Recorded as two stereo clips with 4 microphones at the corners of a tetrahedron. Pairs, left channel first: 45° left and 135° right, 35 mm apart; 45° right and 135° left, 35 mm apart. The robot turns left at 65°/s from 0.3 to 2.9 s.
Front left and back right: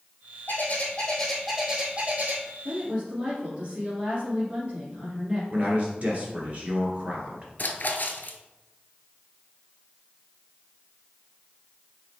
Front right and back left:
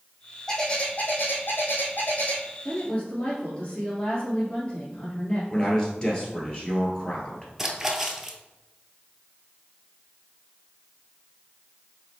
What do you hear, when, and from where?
0.5 s a bird: 30° left, 1.4 m; by 2.4 s 100° right, 1.4 m
2.6 s a woman speaking: 70° right, 1.8 m; by 5.4 s 85° right, 1.8 m
5.5 s a man speaking: 105° right, 1.7 m
7.6 s a splash: 55° left, 0.7 m